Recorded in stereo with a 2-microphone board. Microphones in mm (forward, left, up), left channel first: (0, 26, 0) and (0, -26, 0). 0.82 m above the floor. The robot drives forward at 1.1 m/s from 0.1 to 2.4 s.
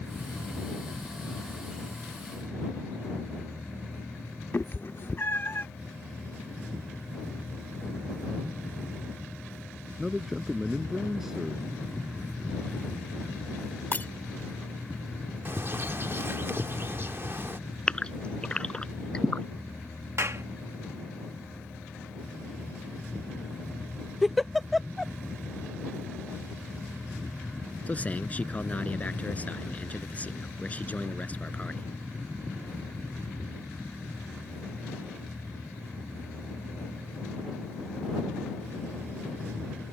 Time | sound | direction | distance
4.5 | a cat meowing | 40° left (ahead or behind) | ?
10.0 | a man speaking | 10° right (ahead or behind) | ?
13.9 | breaking glass | 35° left (ahead or behind) | ?
15.4 | a bird | 45° right (ahead or behind) | ?
17.9 | a gasp | 15° left (ahead or behind) | ?
20.2 | a clap | 60° right (ahead or behind) | ?
24.2 | a giggle | centre (ahead or behind) | ?
27.9 | a man speaking | 30° left (ahead or behind) | ?